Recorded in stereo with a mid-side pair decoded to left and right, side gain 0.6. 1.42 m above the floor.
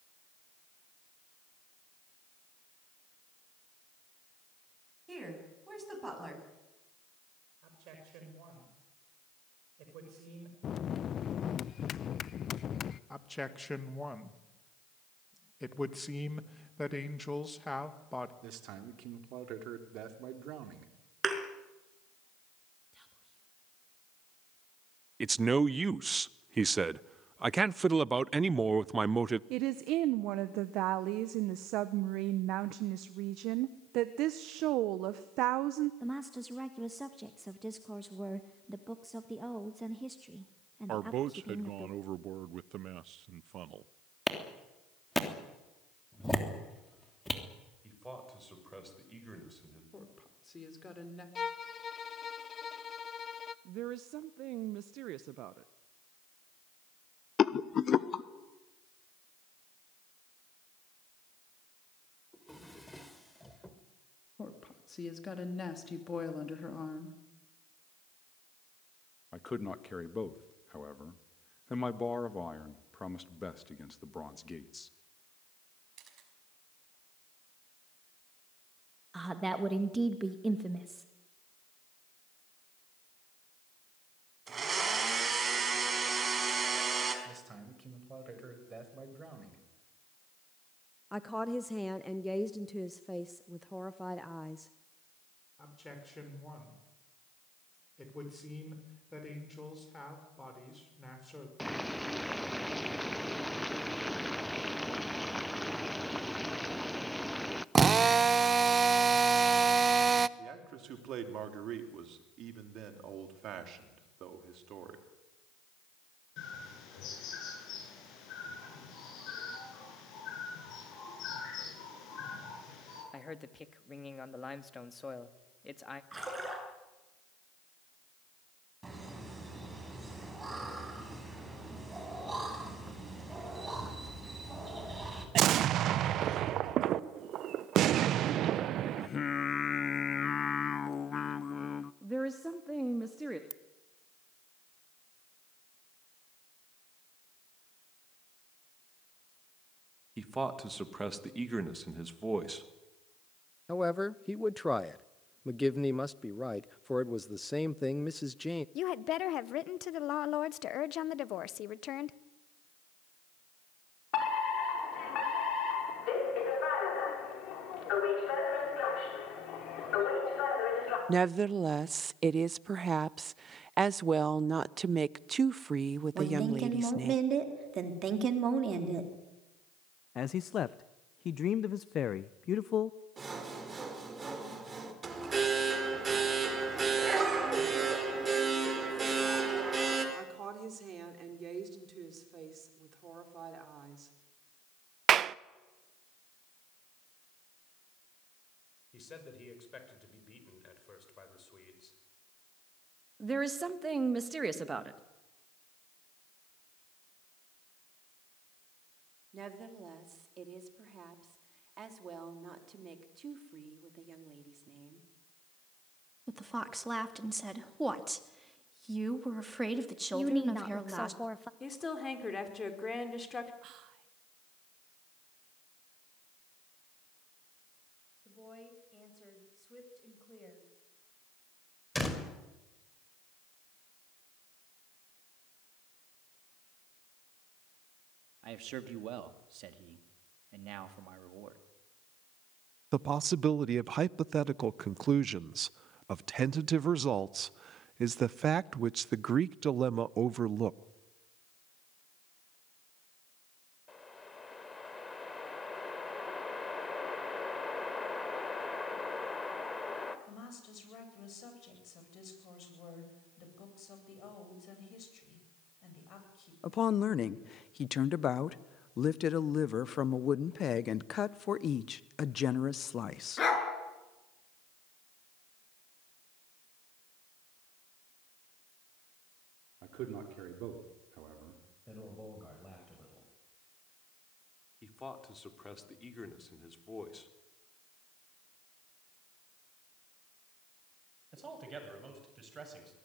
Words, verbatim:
Here, where's the butler? Objection one. It would seem... Objection one. It would seem that angels have bodies. This time the king plotted her death by drowning. It's no use, he said. I can't fiddle about any more with my motive. It is in one of the valleys in the submarine mountainous region that this shoal of thousands... The master's regular subjects of discourse were the books of the odes and history. And our boats had gone overboard with the mast and funnel. He fought to suppress the eagerness in his... Poor Potsy has got a neck... There is something mysterious about it. Poor Potsy has got a nasty boil under her arm. I could not carry both, however, and my bar of iron promised best against the bronze gates. Ah, that would indeed be infamous. Her death by drowning. I caught his hand and gazed into his face with horrified eyes. Objection one. It would seem that angels have bodies naturally. The actress who played Marguerite was even then old-fashioned, though historic. I heard the pick ringing on the limestone soil. It's I. There is something mysterious. He fought to suppress the eagerness in his voice. However, he would try it. McGivney must be right, for it was the same thing Missus Jane... You had better have written to the law lords to urge on the divorce, he returned. Nevertheless, it is perhaps as well not to make too free with when a young lady's name. When thinking won't mend it, then thinking won't end it. As he slept, he dreamed of his fairy, beautiful... hand and gazed into his face with horrified eyes. He said that he expected to be beaten at first by the Swedes. There is something mysterious about it. Nevertheless, it is perhaps as well not to make too free with a young lady's name. But the fox laughed and said, "What? You were afraid of the children you need of not your last..." So he still hankered after a grand destruction. The boy answered, swift and clear. "I have served you well," said he, "and now for my reward." The possibility of hypothetical conclusions, of tentative results, is the fact which the Greek dilemma overlooked. The master's regular subjects of discourse were the books of the odes and history, and the upkeep. Upon learning, he turned about, lifted a liver from a wooden peg, and cut for each a generous slice. Could not carry both, however. Then Orbolgar laughed a little. He fought to suppress the eagerness in his voice. It's altogether a most distressing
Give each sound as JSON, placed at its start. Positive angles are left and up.
{"t": 5.1, "sound": "a woman speaking", "azimuth_deg": -10, "distance_m": 10.0}
{"t": 7.6, "sound": "a man speaking", "azimuth_deg": -70, "distance_m": 6.0}
{"t": 10.6, "sound": "a bell", "azimuth_deg": 45, "distance_m": 0.7}
{"t": 13.1, "sound": "a man speaking", "azimuth_deg": 10, "distance_m": 2.0}
{"t": 18.4, "sound": "a man speaking", "azimuth_deg": -65, "distance_m": 3.0}
{"t": 21.2, "sound": "a thud", "azimuth_deg": -25, "distance_m": 4.5}
{"t": 22.9, "sound": "whispering", "azimuth_deg": -10, "distance_m": 2.5}
{"t": 25.2, "sound": "a man speaking", "azimuth_deg": -25, "distance_m": 0.5}
{"t": 29.5, "sound": "a woman speaking", "azimuth_deg": -65, "distance_m": 0.9}
{"t": 36.0, "sound": "a woman speaking", "azimuth_deg": -10, "distance_m": 1.5}
{"t": 40.9, "sound": "a man speaking", "azimuth_deg": -55, "distance_m": 0.7}
{"t": 44.3, "sound": "a clap", "azimuth_deg": 5, "distance_m": 3.0}
{"t": 47.8, "sound": "a man speaking", "azimuth_deg": -5, "distance_m": 7.5}
{"t": 49.9, "sound": "a woman speaking", "azimuth_deg": 20, "distance_m": 5.0}
{"t": 51.4, "sound": "a violin", "azimuth_deg": 40, "distance_m": 1.1}
{"t": 53.6, "sound": "a woman speaking", "azimuth_deg": -65, "distance_m": 0.8}
{"t": 57.4, "sound": "a rattle", "azimuth_deg": 45, "distance_m": 1.0}
{"t": 62.3, "sound": "a drawer", "azimuth_deg": 5, "distance_m": 3.0}
{"t": 64.4, "sound": "a woman speaking", "azimuth_deg": 30, "distance_m": 3.0}
{"t": 69.3, "sound": "a man speaking", "azimuth_deg": 20, "distance_m": 1.6}
{"t": 76.0, "sound": "a camera shutter", "azimuth_deg": -60, "distance_m": 5.0}
{"t": 79.1, "sound": "a woman speaking", "azimuth_deg": -15, "distance_m": 1.9}
{"t": 84.5, "sound": "a blender", "azimuth_deg": -30, "distance_m": 4.5}
{"t": 87.2, "sound": "a man speaking", "azimuth_deg": -20, "distance_m": 6.0}
{"t": 91.1, "sound": "a woman speaking", "azimuth_deg": 0, "distance_m": 1.0}
{"t": 95.6, "sound": "a man speaking", "azimuth_deg": 10, "distance_m": 6.0}
{"t": 101.6, "sound": "boiling", "azimuth_deg": 0, "distance_m": 0.8}
{"t": 107.8, "sound": "a drill", "azimuth_deg": -25, "distance_m": 0.7}
{"t": 110.4, "sound": "a man speaking", "azimuth_deg": -55, "distance_m": 3.5}
{"t": 116.4, "sound": "a bird", "azimuth_deg": 65, "distance_m": 9.5}
{"t": 123.1, "sound": "a man speaking", "azimuth_deg": 20, "distance_m": 1.8}
{"t": 126.1, "sound": "a splash", "azimuth_deg": -15, "distance_m": 9.5}
{"t": 128.8, "sound": "laughter", "azimuth_deg": -15, "distance_m": 10.0}
{"t": 135.3, "sound": "an explosion", "azimuth_deg": -55, "distance_m": 0.8}
{"t": 139.0, "sound": "singing", "azimuth_deg": 35, "distance_m": 0.8}
{"t": 142.0, "sound": "a woman speaking", "azimuth_deg": -10, "distance_m": 1.9}
{"t": 143.5, "sound": "a ringtone", "azimuth_deg": -15, "distance_m": 0.9}
{"t": 150.2, "sound": "a man speaking", "azimuth_deg": -15, "distance_m": 2.0}
{"t": 153.7, "sound": "a man speaking", "azimuth_deg": 10, "distance_m": 0.6}
{"t": 158.8, "sound": "a woman speaking", "azimuth_deg": 60, "distance_m": 1.0}
{"t": 164.1, "sound": "a fire alarm", "azimuth_deg": 65, "distance_m": 6.0}
{"t": 171.1, "sound": "a woman speaking", "azimuth_deg": -30, "distance_m": 0.5}
{"t": 176.2, "sound": "a woman speaking", "azimuth_deg": -50, "distance_m": 4.0}
{"t": 180.2, "sound": "a man speaking", "azimuth_deg": 45, "distance_m": 0.6}
{"t": 183.2, "sound": "sawing", "azimuth_deg": -25, "distance_m": 5.0}
{"t": 185.0, "sound": "an alarm", "azimuth_deg": -30, "distance_m": 4.5}
{"t": 190.2, "sound": "a woman speaking", "azimuth_deg": -40, "distance_m": 5.0}
{"t": 195.1, "sound": "a clap", "azimuth_deg": -45, "distance_m": 0.6}
{"t": 198.9, "sound": "a man speaking", "azimuth_deg": 30, "distance_m": 6.0}
{"t": 203.2, "sound": "a woman speaking", "azimuth_deg": -25, "distance_m": 2.0}
{"t": 209.3, "sound": "a woman speaking", "azimuth_deg": -40, "distance_m": 3.5}
{"t": 216.3, "sound": "a woman speaking", "azimuth_deg": -10, "distance_m": 2.5}
{"t": 220.1, "sound": "a woman speaking", "azimuth_deg": 0, "distance_m": 1.6}
{"t": 221.6, "sound": "a woman speaking", "azimuth_deg": 20, "distance_m": 4.5}
{"t": 223.6, "sound": "whispering", "azimuth_deg": -60, "distance_m": 1.0}
{"t": 228.2, "sound": "a woman speaking", "azimuth_deg": 5, "distance_m": 7.5}
{"t": 231.9, "sound": "a door slam", "azimuth_deg": 10, "distance_m": 5.0}
{"t": 238.4, "sound": "a man speaking", "azimuth_deg": -70, "distance_m": 2.0}
{"t": 242.9, "sound": "a man speaking", "azimuth_deg": -45, "distance_m": 0.5}
{"t": 253.9, "sound": "a whoosh", "azimuth_deg": 20, "distance_m": 2.5}
{"t": 260.3, "sound": "a woman speaking", "azimuth_deg": 55, "distance_m": 8.5}
{"t": 266.6, "sound": "a woman speaking", "azimuth_deg": 45, "distance_m": 1.0}
{"t": 273.4, "sound": "a dog barking", "azimuth_deg": 40, "distance_m": 7.0}
{"t": 279.8, "sound": "a man speaking", "azimuth_deg": -70, "distance_m": 3.5}
{"t": 281.9, "sound": "a man speaking", "azimuth_deg": 0, "distance_m": 6.0}
{"t": 284.8, "sound": "a man speaking", "azimuth_deg": 20, "distance_m": 3.5}
{"t": 291.3, "sound": "a man speaking", "azimuth_deg": -30, "distance_m": 8.5}